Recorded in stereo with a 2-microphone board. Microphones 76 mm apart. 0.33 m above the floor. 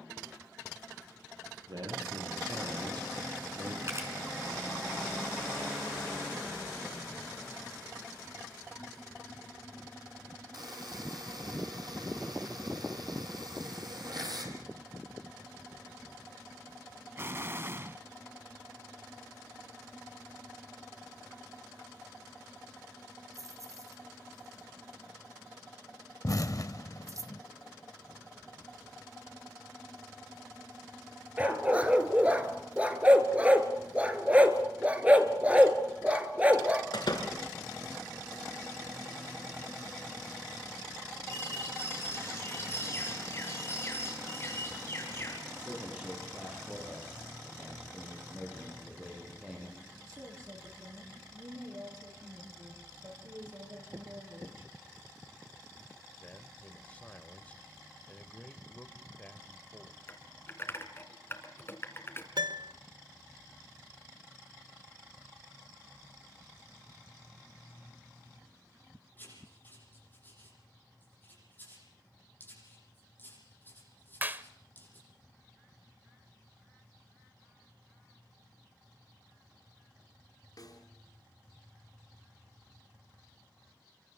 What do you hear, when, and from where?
1.7 s a man speaking: 80° right, 8.5 m
3.9 s a camera shutter: 40° right (ahead or behind), 3.5 m
10.5 s a buzzer: 65° right (ahead or behind), 5 m
17.2 s an explosion: 35° right (ahead or behind), 0.5 m
23.3 s keys jangling: 50° right (ahead or behind), 1.7 m
26.2 s an explosion: 50° left (ahead or behind), 0.6 m
31.4 s a dog barking: 20° right (ahead or behind), 1.7 m
36.9 s a door slam: 75° left (ahead or behind), 4 m
41.3 s a bird: 30° left (ahead or behind), 5 m
45.5 s a man speaking: 15° right (ahead or behind), 8 m
50.1 s a woman speaking: 45° right (ahead or behind), 6.5 m
56.2 s a man speaking: 20° left (ahead or behind), 1.2 m
60.1 s typing on a keyboard: 35° left (ahead or behind), 2 m
62.4 s a piano: 65° right (ahead or behind), 0.5 m
69.2 s writing: 25° left (ahead or behind), 8.5 m
74.2 s a clap: 25° right (ahead or behind), 0.8 m
80.6 s a snare drum: 60° left (ahead or behind), 4 m